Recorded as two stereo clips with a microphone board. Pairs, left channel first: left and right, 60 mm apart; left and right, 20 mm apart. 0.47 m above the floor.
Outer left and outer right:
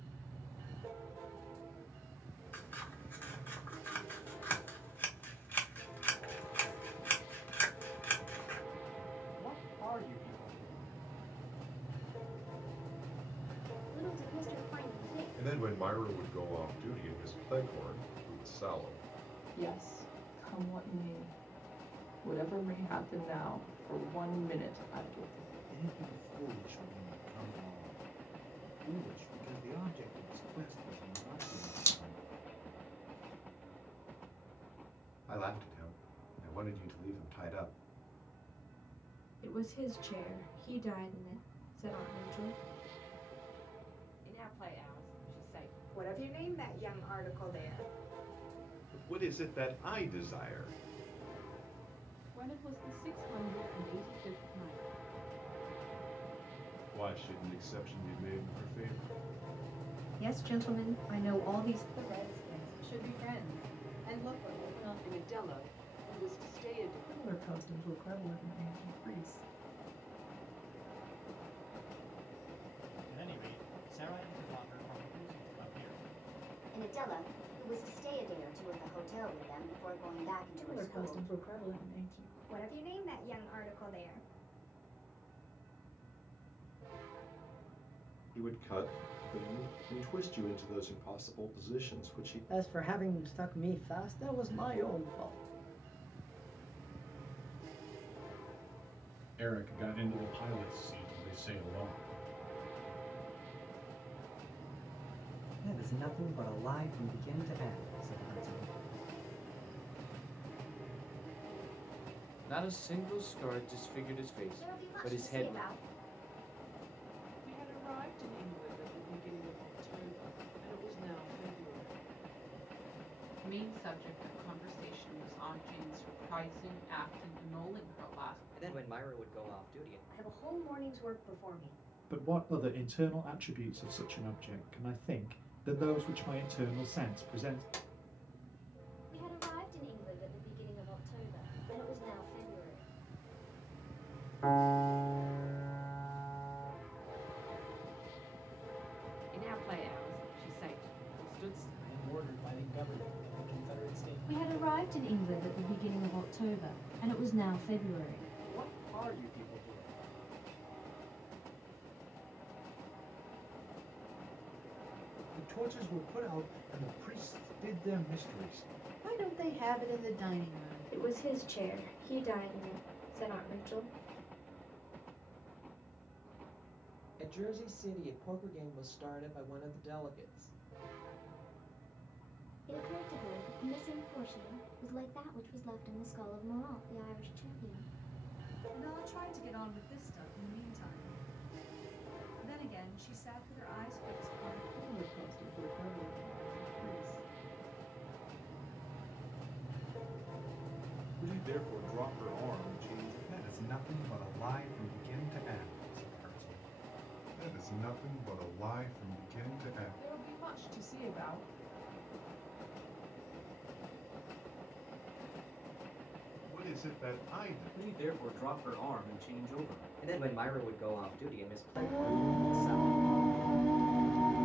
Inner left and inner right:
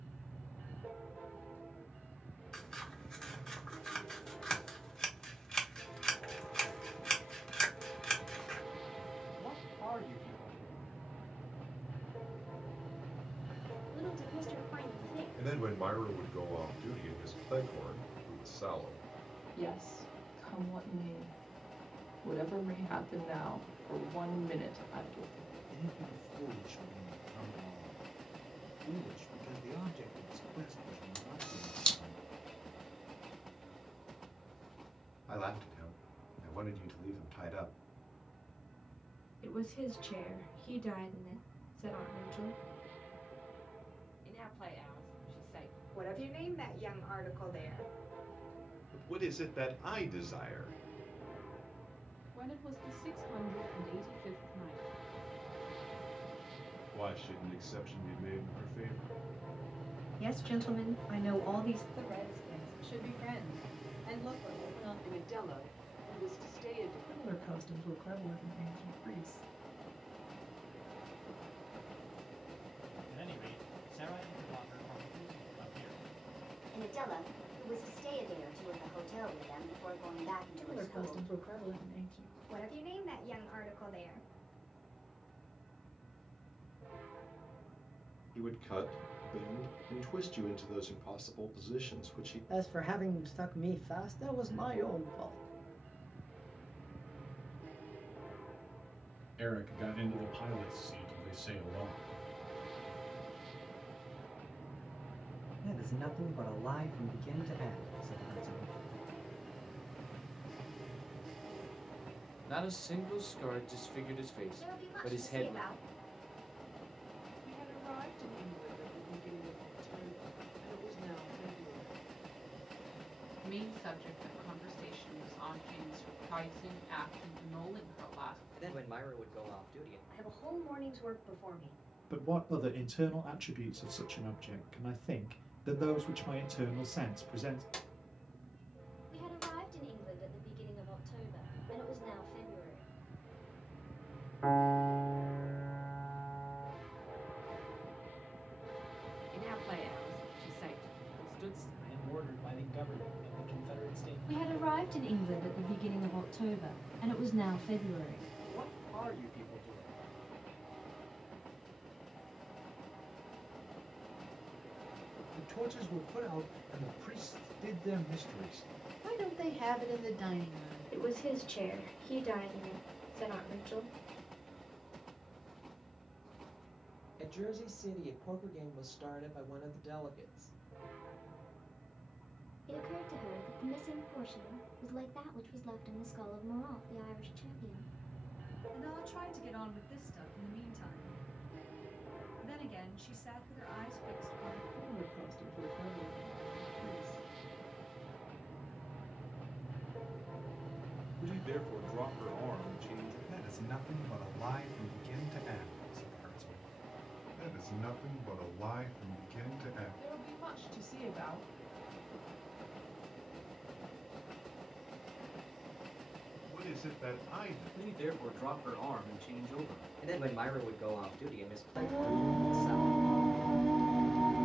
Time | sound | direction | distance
2.5 | scissors | 30° left (ahead or behind) | 1.2 m
9.4 | a man speaking | 40° left (ahead or behind) | 2.5 m
13.9 | a woman speaking | 35° left (ahead or behind) | 1.1 m
15.4 | a man speaking | 10° left (ahead or behind) | 1.0 m
19.6 | a woman speaking | 35° left (ahead or behind) | 1.4 m
25.7 | a man speaking | 30° right (ahead or behind) | 0.8 m
31.1 | a camera shutter | 45° left (ahead or behind) | 0.8 m
35.3 | a man speaking | 25° left (ahead or behind) | 2 m
39.4 | a woman speaking | 60° left (ahead or behind) | 1.8 m
44.2 | a woman speaking | 50° left (ahead or behind) | 1.9 m
45.9 | a woman speaking | 50° left (ahead or behind) | 2.0 m
48.9 | a man speaking | 25° left (ahead or behind) | 0.9 m
52.4 | a woman speaking | 25° right (ahead or behind) | 1.2 m
56.9 | a man speaking | 10° left (ahead or behind) | 1.0 m
60.2 | a woman speaking | 50° left (ahead or behind) | 2 m
62.0 | a woman speaking | 35° right (ahead or behind) | 1.3 m
65.0 | a woman speaking | 5° left (ahead or behind) | 1.0 m
67.1 | a woman speaking | 40° left (ahead or behind) | 1.3 m
73.1 | a man speaking | 55° left (ahead or behind) | 3 m
76.7 | a woman speaking | 50° left (ahead or behind) | 1.8 m
80.6 | a woman speaking | 55° left (ahead or behind) | 1.1 m
82.5 | a woman speaking | 30° left (ahead or behind) | 2.0 m
88.3 | a man speaking | 40° left (ahead or behind) | 0.9 m
92.5 | a man speaking | 15° left (ahead or behind) | 0.7 m
99.4 | a man speaking | 15° right (ahead or behind) | 1.4 m
105.6 | a man speaking | 50° left (ahead or behind) | 2.5 m
112.5 | a man speaking | 20° left (ahead or behind) | 0.7 m
114.6 | a woman speaking | 65° left (ahead or behind) | 2.5 m
117.5 | a woman speaking | 5° right (ahead or behind) | 0.9 m
123.4 | a woman speaking | 35° left (ahead or behind) | 2.5 m
128.6 | a man speaking | 5° left (ahead or behind) | 0.9 m
130.1 | a woman speaking | 60° left (ahead or behind) | 1.8 m
132.1 | a man speaking | 20° right (ahead or behind) | 0.9 m
137.7 | a drawer | 35° left (ahead or behind) | 1.7 m
139.1 | a woman speaking | 40° left (ahead or behind) | 1.6 m
144.4 | a piano | 35° left (ahead or behind) | 1.5 m
149.3 | a woman speaking | 10° right (ahead or behind) | 0.8 m
151.8 | a man speaking | 55° left (ahead or behind) | 1.7 m
154.3 | a woman speaking | 55° left (ahead or behind) | 3 m
158.5 | a man speaking | 45° left (ahead or behind) | 1.2 m
165.4 | a man speaking | 35° right (ahead or behind) | 1.0 m
169.0 | a woman speaking | 40° right (ahead or behind) | 1.1 m
170.9 | a woman speaking | 50° left (ahead or behind) | 1.2 m
177.2 | a woman speaking | 15° right (ahead or behind) | 1.2 m
182.7 | a woman speaking | 25° left (ahead or behind) | 1.3 m
188.7 | a woman speaking | 55° left (ahead or behind) | 2.5 m
194.8 | a woman speaking | 15° left (ahead or behind) | 0.8 m
201.2 | a man speaking | 40° right (ahead or behind) | 0.9 m
203.3 | a man speaking | 30° left (ahead or behind) | 1.2 m
207.4 | a man speaking | 60° left (ahead or behind) | 2.5 m
210.0 | a woman speaking | 55° left (ahead or behind) | 2.0 m
216.3 | a man speaking | 35° left (ahead or behind) | 1.7 m
217.8 | a man speaking | 50° left (ahead or behind) | 2.5 m
220.0 | a man speaking | 30° left (ahead or behind) | 1.4 m
221.8 | singing | 15° left (ahead or behind) | 1.0 m